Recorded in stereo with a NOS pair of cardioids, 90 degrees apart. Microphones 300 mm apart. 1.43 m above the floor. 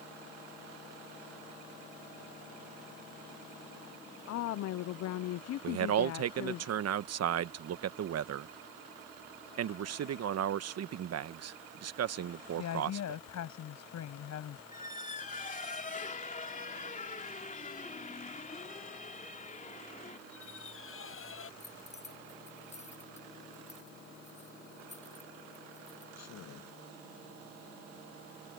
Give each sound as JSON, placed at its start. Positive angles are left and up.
{"t": 4.3, "sound": "a woman speaking", "azimuth_deg": 55}
{"t": 5.6, "sound": "a man speaking", "azimuth_deg": -60}
{"t": 12.6, "sound": "a woman speaking", "azimuth_deg": 65}
{"t": 14.7, "sound": "a squeak", "azimuth_deg": 25}
{"t": 20.3, "sound": "a squeak", "azimuth_deg": 45}
{"t": 21.6, "sound": "keys jangling", "azimuth_deg": 25}
{"t": 26.1, "sound": "a man speaking", "azimuth_deg": 65}